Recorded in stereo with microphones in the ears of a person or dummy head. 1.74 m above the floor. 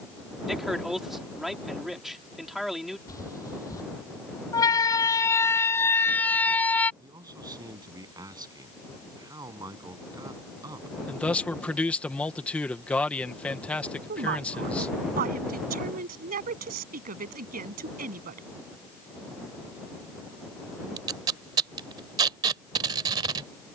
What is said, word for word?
Nick heard oaths ripe and rich, entirely new. He also seemed to be asking how Michael got up. And thus were produced a multitude of gaudy and fantastic appearances. I am determined never to speak of it again to anybody.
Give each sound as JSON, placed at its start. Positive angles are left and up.
{"t": 0.5, "sound": "a man speaking", "side_deg": 5}
{"t": 3.1, "sound": "footsteps", "side_deg": 20}
{"t": 4.5, "sound": "a siren", "side_deg": 25}
{"t": 7.0, "sound": "a man speaking", "side_deg": -15}
{"t": 11.1, "sound": "a man speaking", "side_deg": 5}
{"t": 14.1, "sound": "a woman speaking", "side_deg": -40}
{"t": 21.0, "sound": "tape being pulled", "side_deg": -30}